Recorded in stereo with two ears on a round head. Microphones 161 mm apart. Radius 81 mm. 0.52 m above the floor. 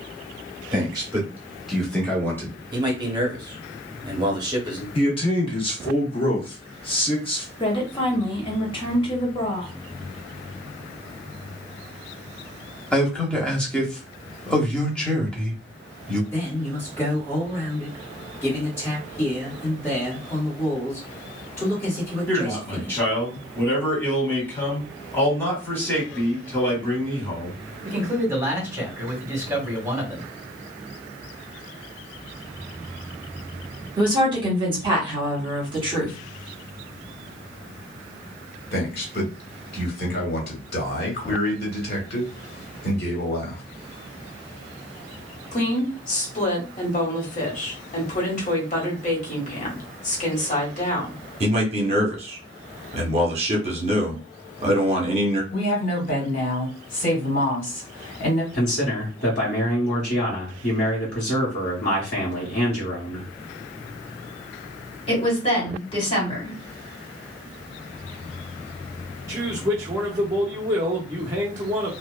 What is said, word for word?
Thanks, but do you think I want to? He might be nervous. And while the ship is... He attained his full growth. Six... Read it finally and returned to the bra. I have come to ask if, of your charity, you... Then you must go all round it, giving a tap here and there on the walls, to look as if you were just... Fear not, my child. Whatever ill may come, I'll not forsake thee till I bring thee home. We concluded the last chapter with the discovery of one of them. It was hard to convince Pat, however, of the truth. Thanks, but do you think I want to die? Queried the detective, and gave a laugh. Clean, split, and bone the fish, and put into a buttered baking pan, skin side down. He might be nervous, and while the ship is new, I don't want any ner- We have no bed now, save the moss. And the- Consider that by marrying Morgiana, you marry the preserver of my family and your own. It was then December. Choose which horn of the bull you will, you hang to one of them.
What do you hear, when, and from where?
0.7 s a man speaking: 25° right (ahead or behind), 1.0 m; by 2.6 s 15° left (ahead or behind), 1.3 m
2.7 s a man speaking: 25° right (ahead or behind), 0.8 m
5.0 s a man speaking: 30° left (ahead or behind), 0.8 m
7.6 s a woman speaking: 30° left (ahead or behind), 0.8 m
12.9 s a man speaking: 5° left (ahead or behind), 0.7 m
16.3 s a man speaking: 15° left (ahead or behind), 1.6 m
22.3 s a man speaking: 15° left (ahead or behind), 1.4 m
27.8 s a man speaking: 15° right (ahead or behind), 1.5 m
34.0 s a woman speaking: 25° right (ahead or behind), 1.1 m
38.7 s a man speaking: 55° left (ahead or behind), 1.2 m
45.5 s a woman speaking: 45° left (ahead or behind), 1.2 m
51.4 s a man speaking: 35° right (ahead or behind), 0.9 m
55.5 s a woman speaking: 50° left (ahead or behind), 1.4 m
58.5 s a man speaking: 40° left (ahead or behind), 1.2 m
65.1 s a woman speaking: 35° left (ahead or behind), 1.8 m
69.3 s a man speaking: 20° right (ahead or behind), 0.6 m